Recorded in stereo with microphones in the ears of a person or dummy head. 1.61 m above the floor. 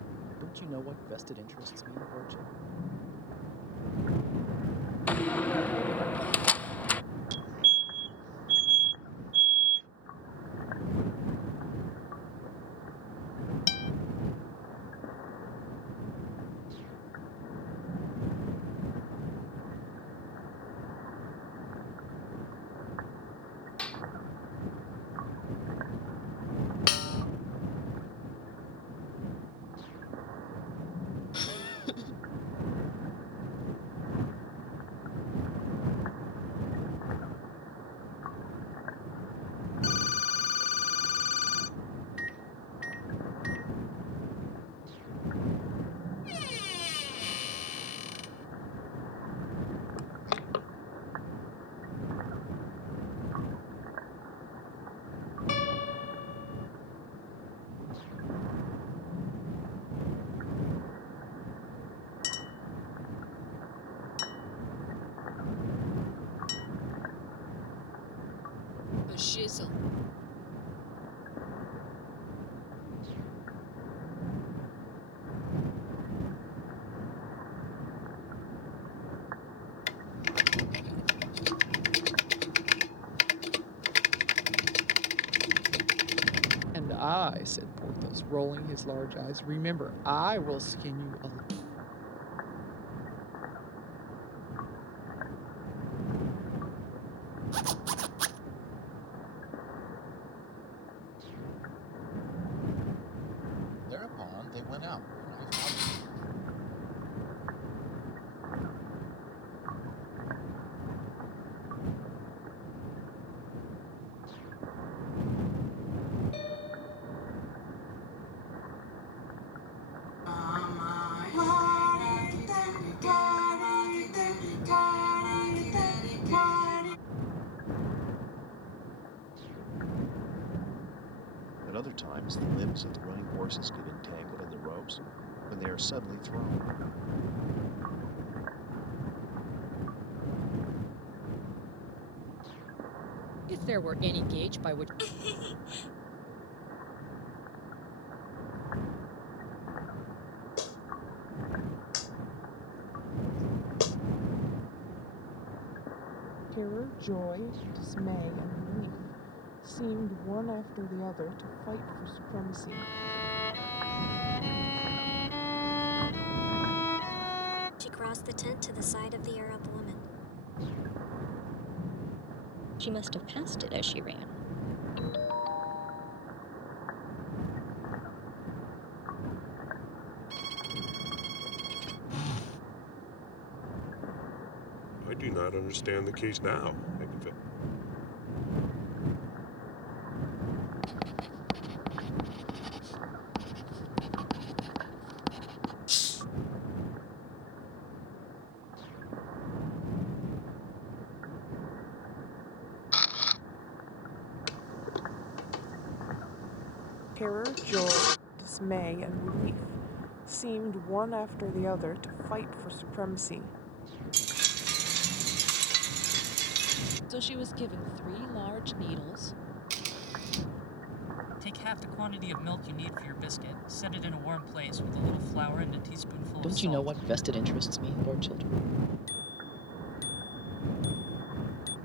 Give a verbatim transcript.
Don't you know what vested interests mean, Fortune? Shizzle. And I, said Porthos, rolling his large eyes, remember, I will skin you alive. At other times, the limbs of the running horses get entangled in the ropes when they are suddenly thrown. If there were any gauge by which... Terror, joy, dismay, and relief seemed one after the other to fight for supremacy. She crossed the tent to the side of the Arab woman. She must have passed it as she ran. I do not understand the case now. I confess. Terror, joy, dismay, and relief seemed one after the other to fight for supremacy. So she was given three large needles. Take half the quantity of milk you need for your biscuit, set it in a warm place with a little flour and a teaspoonful of salt. Don't you know what vested interests mean, Lord Chiltern?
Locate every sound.
0.4 s a man speaking: 15° right (ahead or behind)
5.1 s a door slam: 10° left (ahead or behind)
7.3 s a fire alarm: 45° right (ahead or behind)
13.7 s a guitar: 45° left (ahead or behind)
23.8 s a clap: 5° left (ahead or behind)
26.9 s a snare drum: 55° left (ahead or behind)
31.3 s laughter: 25° left (ahead or behind)
39.8 s a phone ringing: 40° left (ahead or behind)
42.2 s a microwave: 5° right (ahead or behind)
46.2 s a squeak: 35° left (ahead or behind)
50.0 s crushing: 65° left (ahead or behind)
55.5 s a piano: 40° left (ahead or behind)
62.2 s a clink: 80° left
69.1 s a woman speaking: 70° left (ahead or behind)
79.9 s typing on a keyboard: 40° left (ahead or behind)
86.7 s a woman speaking: 15° right (ahead or behind)
91.5 s a snare drum: 30° right (ahead or behind)
97.5 s a zipper: 70° right (ahead or behind)
103.9 s a man speaking: 20° right (ahead or behind)
105.5 s dishes clattering: 50° left (ahead or behind)
116.3 s a piano: 30° left (ahead or behind)
120.3 s singing: 70° left (ahead or behind)
131.7 s a man speaking: 25° right (ahead or behind)
143.5 s a woman speaking: 65° right (ahead or behind)
145.0 s a giggle: 65° left (ahead or behind)
150.6 s a clap: 80° left
156.5 s a woman speaking: 20° left (ahead or behind)
162.7 s a violin: 10° left (ahead or behind)
167.8 s a woman speaking: 65° left (ahead or behind)
172.8 s a woman speaking: 35° right (ahead or behind)
175.0 s a ringtone: 80° left
180.3 s a violin: 40° right (ahead or behind)
182.1 s a phone buzzing: 35° left (ahead or behind)
185.0 s a man speaking: 60° left (ahead or behind)
190.8 s writing: centre (ahead or behind)
195.9 s a hiss: 60° left (ahead or behind)
202.9 s a camera shutter: 5° left (ahead or behind)
204.5 s a toilet flushing: 80° left
207.2 s a woman speaking: 10° left (ahead or behind)
214.1 s a chime: 60° right (ahead or behind)
217.1 s a woman speaking: 35° left (ahead or behind)
219.7 s a camera shutter: 45° right (ahead or behind)
221.4 s a man speaking: 60° left (ahead or behind)
226.4 s a man speaking: 5° right (ahead or behind)
229.1 s a bicycle bell: 15° left (ahead or behind)